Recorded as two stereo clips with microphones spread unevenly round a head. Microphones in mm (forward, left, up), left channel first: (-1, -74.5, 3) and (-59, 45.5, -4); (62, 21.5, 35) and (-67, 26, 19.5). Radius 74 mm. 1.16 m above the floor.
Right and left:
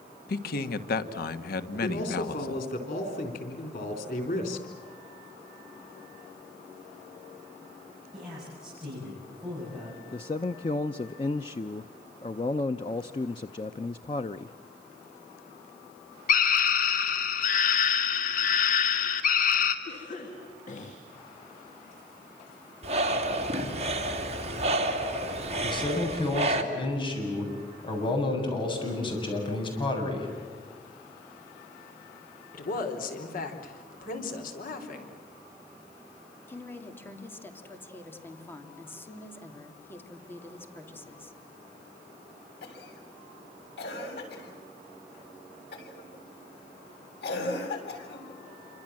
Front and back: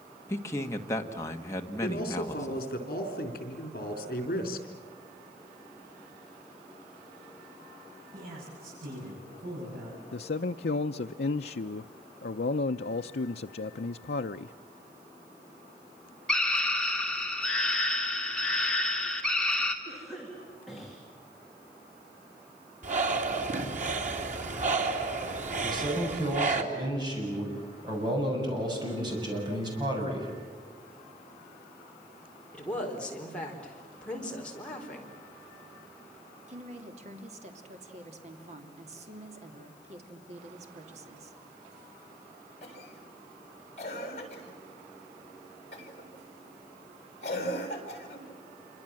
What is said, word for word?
A king at that time had many palaces. It also follows that all thinking involves a risk. He asked Stephen all about the seven kilns of Enshu are well known to all students of Japanese pottery. The seven kilns of Enshu are well known to all students of Japanese pottery. It was, in fact, Princess laughing. Kinraid had turned his steps towards Haderspen Farm as soon as ever he had completed his purchases.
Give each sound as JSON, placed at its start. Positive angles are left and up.
{"t": 0.3, "sound": "a man speaking", "azimuth_deg": -75, "distance_m": 1.6}
{"t": 1.8, "sound": "a man speaking", "azimuth_deg": -25, "distance_m": 4.0}
{"t": 8.1, "sound": "a man speaking", "azimuth_deg": -160, "distance_m": 8.5}
{"t": 10.1, "sound": "a man speaking", "azimuth_deg": -5, "distance_m": 0.5}
{"t": 16.3, "sound": "a scream", "azimuth_deg": -85, "distance_m": 2.5}
{"t": 19.9, "sound": "a cough", "azimuth_deg": -95, "distance_m": 2.5}
{"t": 22.8, "sound": "breathing", "azimuth_deg": 155, "distance_m": 3.0}
{"t": 25.6, "sound": "a man speaking", "azimuth_deg": -120, "distance_m": 7.5}
{"t": 32.5, "sound": "a woman speaking", "azimuth_deg": -85, "distance_m": 4.5}
{"t": 36.5, "sound": "a woman speaking", "azimuth_deg": -140, "distance_m": 2.5}
{"t": 42.6, "sound": "a cough", "azimuth_deg": -50, "distance_m": 7.5}